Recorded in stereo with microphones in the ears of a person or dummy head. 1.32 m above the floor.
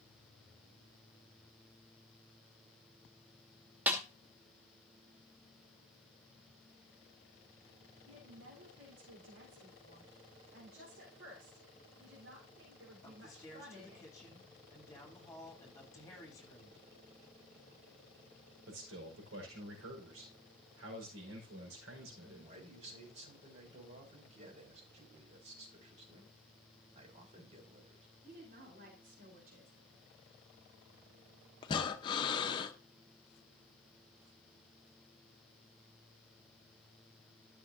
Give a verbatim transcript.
Stairs to the kitchen, and down the hall, and up to Harry's room. But still, the question recurs. How is the influence transmitted? Why do you say it's something I don't often get? Asked Julie that suspiciously. I often get letters. He did not like snow witches.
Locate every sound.
3.9 s a snare drum: 15° right (ahead or behind), 1.0 m
8.1 s a woman speaking: 80° right, 4 m
13.0 s a man speaking: 15° left (ahead or behind), 8.5 m
18.7 s a man speaking: 85° right, 5 m
22.2 s a man speaking: 45° right (ahead or behind), 4.5 m
28.2 s a woman speaking: 60° right (ahead or behind), 4 m
31.6 s breathing: 25° left (ahead or behind), 0.8 m